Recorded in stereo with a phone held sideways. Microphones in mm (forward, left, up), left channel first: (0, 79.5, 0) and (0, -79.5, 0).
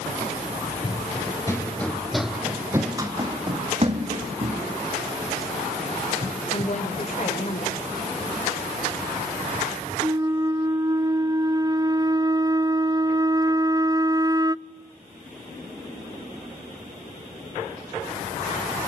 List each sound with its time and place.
0.8 s running footsteps: 30° left (ahead or behind), 2.5 m; by 4.6 s 50° right (ahead or behind), 3 m
6.5 s a woman speaking: 50° left (ahead or behind), 3.5 m
10.0 s a flute: 25° right (ahead or behind), 0.6 m